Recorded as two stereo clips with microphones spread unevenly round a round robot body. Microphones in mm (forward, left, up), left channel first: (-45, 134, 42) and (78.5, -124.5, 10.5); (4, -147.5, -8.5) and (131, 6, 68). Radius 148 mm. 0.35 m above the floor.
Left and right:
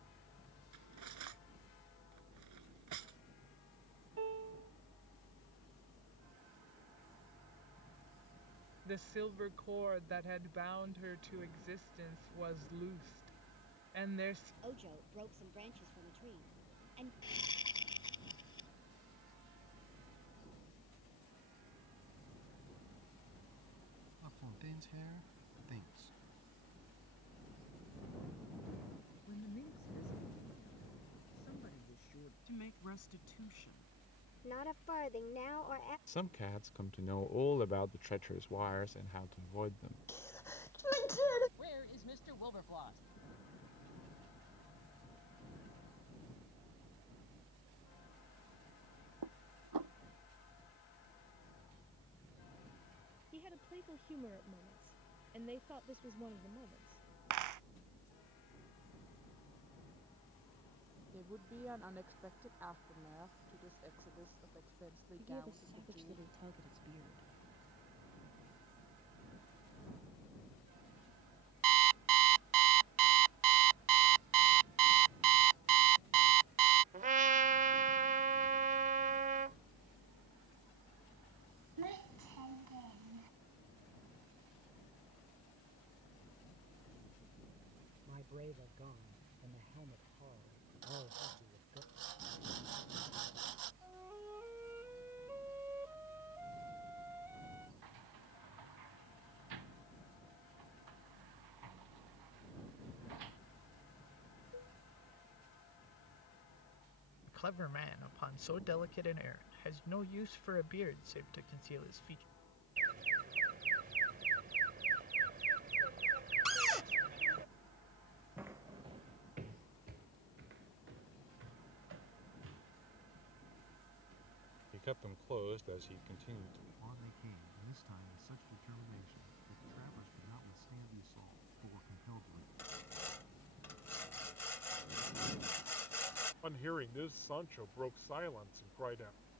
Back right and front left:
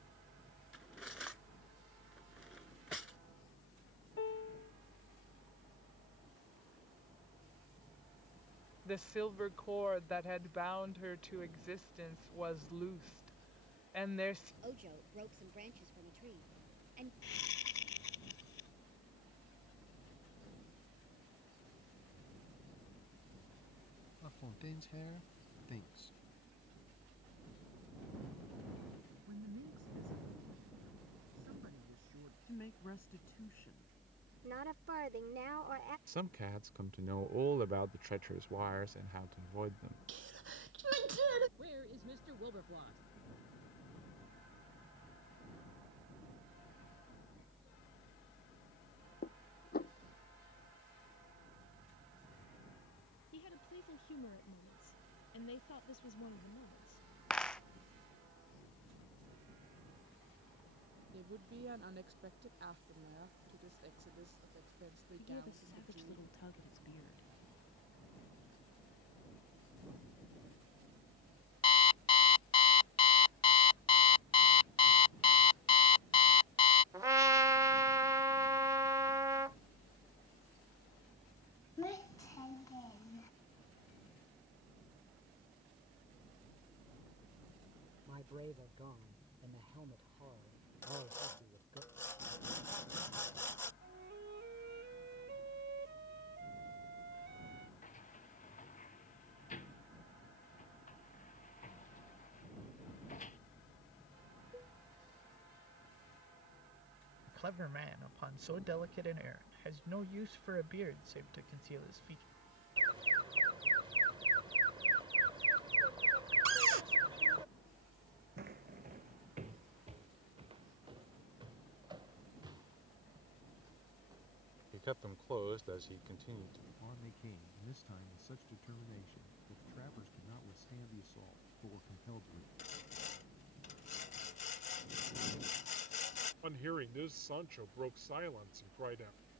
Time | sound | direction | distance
0.7 | cutlery clinking | 40° right | ?
4.2 | a piano | 115° right | ?
8.8 | a woman speaking | 60° right | ?
14.6 | a woman speaking | 5° left | ?
17.2 | a whoosh | 170° right | ?
24.2 | a man speaking | 80° right | ?
29.3 | a woman speaking | 60° left | ?
32.5 | a woman speaking | 155° left | ?
34.4 | a woman speaking | 65° left | ?
36.1 | a man speaking | 80° left | ?
40.1 | a sneeze | 35° left | ?
41.6 | a woman speaking | 105° left | ?
49.2 | dishes clattering | 90° right | ?
53.3 | a woman speaking | 150° right | ?
57.3 | a dropped coin | 35° right | ?
61.1 | a woman speaking | 20° left | ?
65.2 | a woman speaking | 140° right | ?
71.6 | an alarm clock | 65° right | ?
76.9 | a trumpet | 50° right | ?
81.8 | a child speaking | 65° right | ?
88.1 | a man speaking | 30° right | ?
90.8 | sawing | 50° right | ?
93.8 | a flute | 20° left | ?
97.8 | a sliding door | 80° right | ?
104.5 | a cowbell | 130° left | ?
107.3 | a man speaking | 105° left | ?
112.8 | an alarm | 30° right | ?
116.5 | a cupboard door | 20° left | ?
118.4 | footsteps | 20° left | ?
124.7 | a man speaking | 35° right | ?
126.8 | a man speaking | 85° right | ?
132.6 | sawing | 160° right | ?
136.4 | a man speaking | 30° left | ?